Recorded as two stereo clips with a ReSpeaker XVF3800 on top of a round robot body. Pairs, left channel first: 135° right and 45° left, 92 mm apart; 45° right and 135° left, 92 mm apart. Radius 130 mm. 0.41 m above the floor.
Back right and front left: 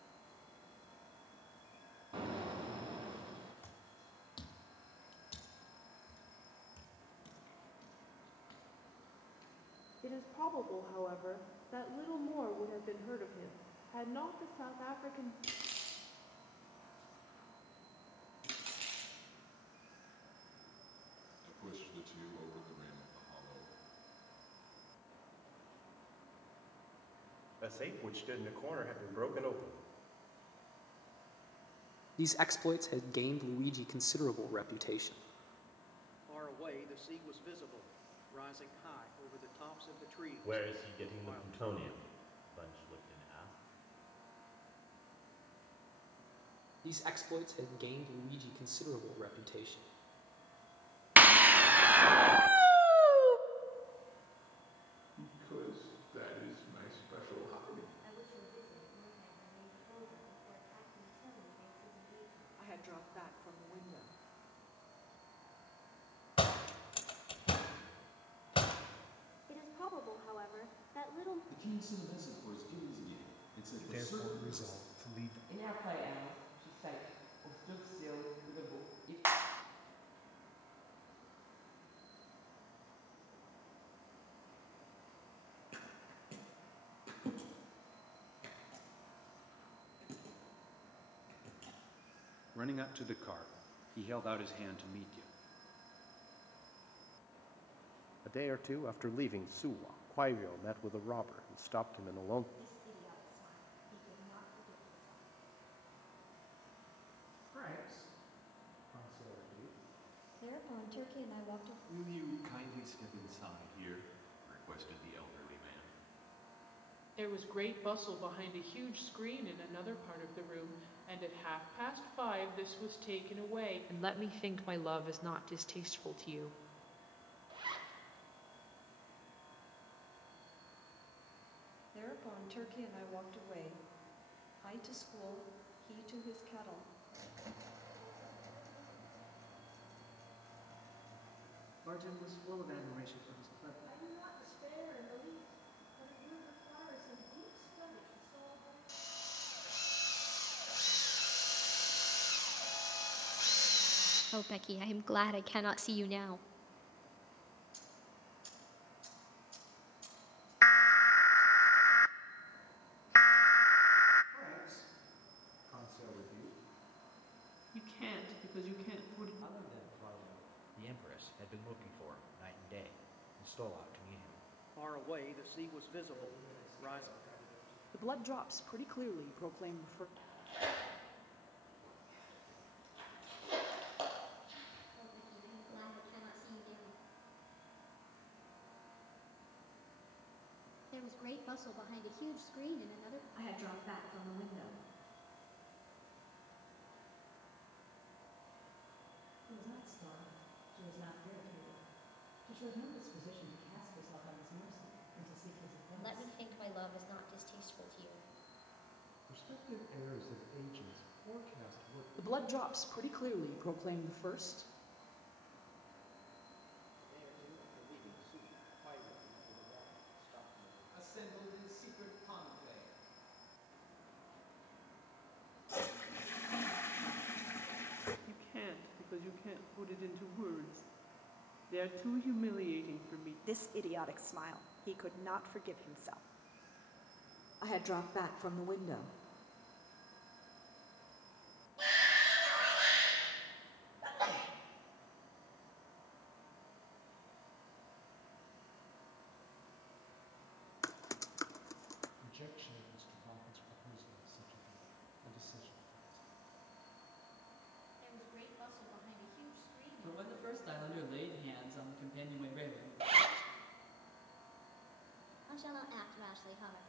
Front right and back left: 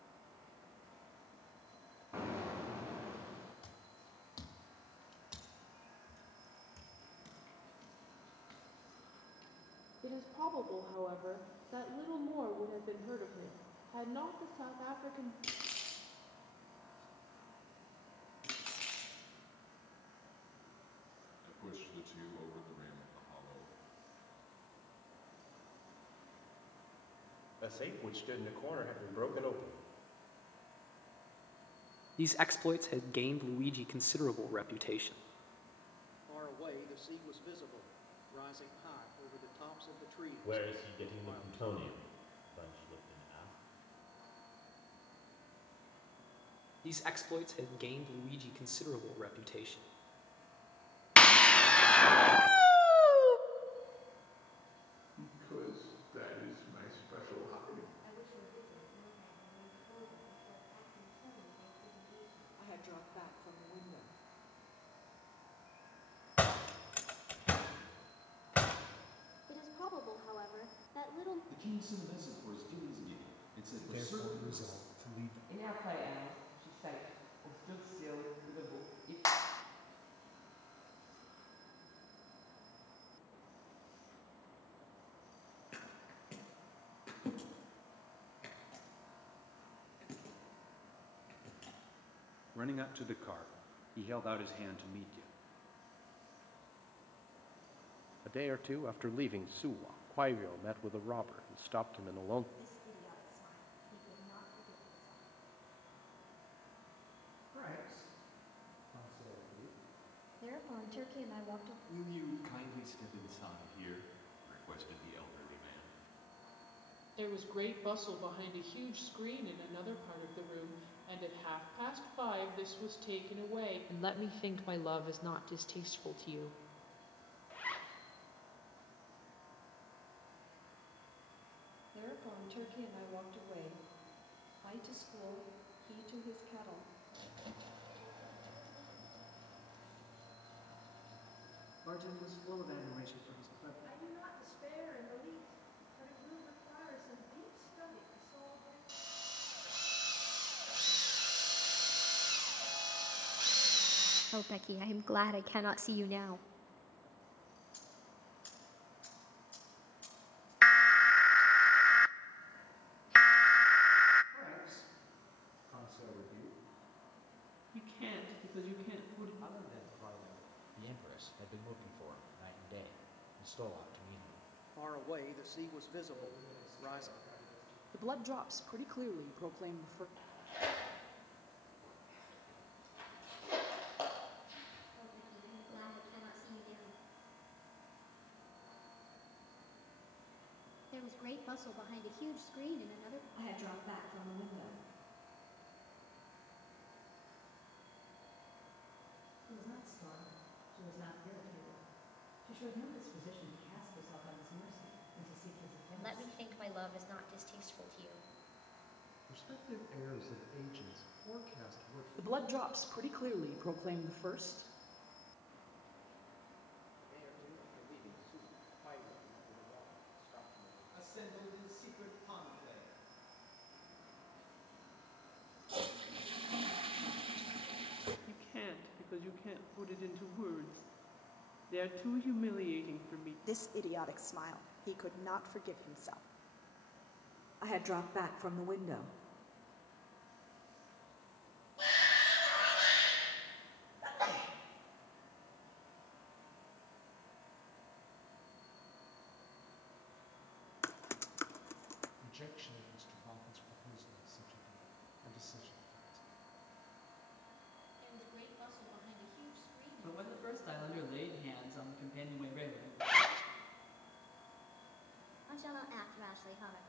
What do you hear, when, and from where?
2.1 s an explosion: 70° left, 3.5 m
3.6 s footsteps: 65° right, 1.4 m; by 9.5 s 175° left, 5 m
10.0 s a woman speaking: 165° left, 1.7 m
15.4 s cutlery clinking: 35° left, 3 m
21.4 s a man speaking: 15° left, 4.5 m
27.6 s a man speaking: 10° right, 3 m
32.2 s a man speaking: 105° right, 1.0 m
36.3 s a man speaking: 60° right, 1.6 m
40.4 s a man speaking: 40° right, 2 m
46.8 s a man speaking: 40° left, 1.9 m
51.2 s a scream: 10° left, 0.9 m
55.2 s a man speaking: 85° left, 8 m
58.0 s a woman speaking: 20° right, 4 m
62.6 s a woman speaking: 35° right, 2 m
66.4 s a door slam: 120° right, 1.7 m
69.5 s a woman speaking: 75° right, 1.8 m
71.5 s a man speaking: 175° left, 4 m
73.8 s a man speaking: 125° left, 3 m
75.5 s a woman speaking: 90° left, 3.5 m
79.2 s a clap: 10° right, 1.0 m
85.7 s a thud: 35° left, 6 m
92.5 s a man speaking: 100° left, 1.4 m
98.2 s a man speaking: 170° right, 0.8 m
102.6 s a woman speaking: 5° left, 4.5 m
107.5 s a man speaking: 140° left, 5.5 m
110.4 s a woman speaking: 165° right, 2.5 m
111.9 s a man speaking: straight ahead, 4.5 m
117.2 s a woman speaking: 120° left, 2.5 m
123.9 s a woman speaking: 35° right, 1.4 m
127.5 s a zipper: 25° left, 1.7 m
131.9 s a woman speaking: 140° left, 3 m
137.1 s a squeak: 100° left, 1.2 m
141.8 s a man speaking: 5° left, 5 m
143.8 s a woman speaking: 50° left, 7 m
148.9 s a drill: 175° left, 2.5 m
154.3 s a woman speaking: 140° left, 0.8 m
157.7 s ticking: 30° left, 6 m
160.6 s an alarm: 120° right, 0.5 m
164.3 s a man speaking: 105° left, 5.5 m
167.7 s a woman speaking: 135° left, 4 m
169.4 s a man speaking: 65° left, 4 m
170.8 s a man speaking: 115° left, 2 m
174.8 s a man speaking: 75° right, 1.5 m
176.1 s a man speaking: 155° left, 8.5 m
177.9 s a woman speaking: 175° left, 1.2 m
180.2 s tearing paper: 70° left, 7 m
185.0 s a woman speaking: 85° left, 9 m
190.9 s a woman speaking: 95° right, 1.6 m
193.3 s a woman speaking: 115° left, 8 m
199.5 s a woman speaking: 45° left, 8 m
205.9 s a woman speaking: 150° right, 3 m
209.3 s a woman speaking: 50° left, 5 m
212.2 s a woman speaking: 170° right, 1.9 m
217.0 s a man speaking: 30° left, 9.5 m
220.9 s a man speaking: 95° left, 6.5 m
225.7 s a toilet flushing: 160° left, 0.6 m
228.3 s a woman speaking: 5° left, 1.4 m
233.4 s a woman speaking: 15° right, 1.1 m
237.6 s a woman speaking: 175° right, 1.2 m
241.8 s a shout: straight ahead, 5 m
244.0 s a sneeze: 85° left, 3.5 m
250.8 s typing on a keyboard: 95° right, 0.5 m
252.2 s a man speaking: 45° left, 4.5 m
258.0 s a woman speaking: 110° left, 4.5 m
260.0 s a man speaking: 25° left, 4.5 m
263.0 s a zipper: 40° left, 0.7 m
265.5 s a woman speaking: 80° left, 2.5 m